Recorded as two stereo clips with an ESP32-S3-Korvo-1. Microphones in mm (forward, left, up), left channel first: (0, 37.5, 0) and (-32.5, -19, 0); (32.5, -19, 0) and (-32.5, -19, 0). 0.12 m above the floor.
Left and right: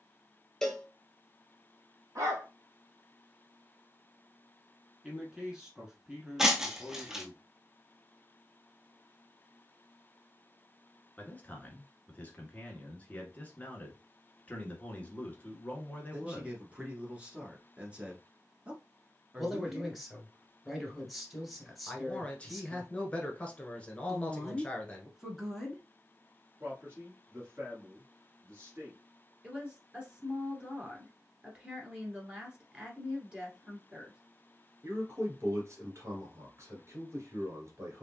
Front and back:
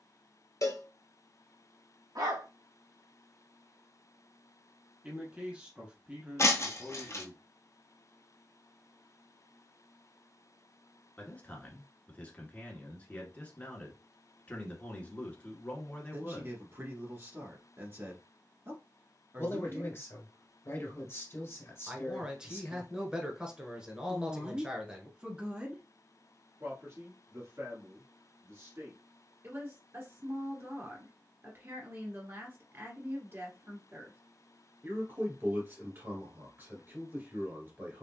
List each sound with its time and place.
0.6 s a cowbell: 20° right, 0.7 m
2.1 s a dog barking: 160° right, 1.6 m
5.0 s a man speaking: 175° right, 1.2 m
6.4 s breaking glass: 40° right, 1.0 m
11.2 s a man speaking: 35° left, 1.3 m
16.1 s a man speaking: straight behind, 1.5 m
19.4 s a man speaking: 35° right, 1.7 m
21.9 s a man speaking: 115° left, 1.2 m
24.1 s a woman speaking: 155° left, 1.1 m
26.6 s a man speaking: 160° right, 1.6 m
29.4 s a woman speaking: 170° left, 1.7 m
34.8 s a man speaking: 135° right, 1.8 m